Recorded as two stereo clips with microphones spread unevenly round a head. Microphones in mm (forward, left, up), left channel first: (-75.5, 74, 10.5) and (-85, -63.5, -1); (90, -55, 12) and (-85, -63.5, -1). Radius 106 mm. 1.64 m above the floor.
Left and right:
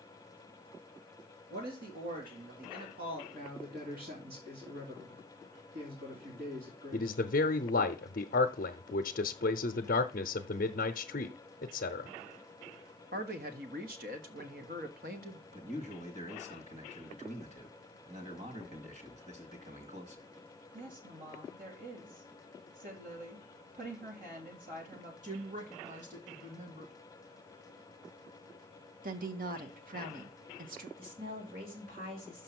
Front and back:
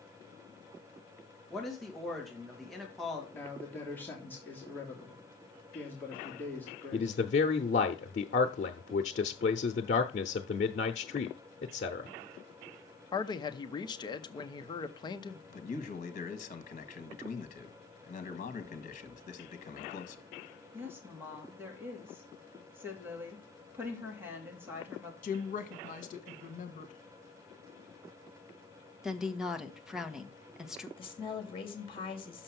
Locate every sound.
1.5 s a man speaking: 85° right, 2.5 m
3.3 s a man speaking: 75° right, 3 m
6.9 s a man speaking: 50° left, 0.7 m
13.1 s a man speaking: 60° right, 1.0 m
15.5 s a man speaking: 35° right, 1.8 m
20.7 s a woman speaking: 100° right, 3.5 m
25.2 s a woman speaking: 40° right, 1.9 m
29.0 s a woman speaking: 90° right, 1.3 m
31.0 s a woman speaking: 55° right, 3 m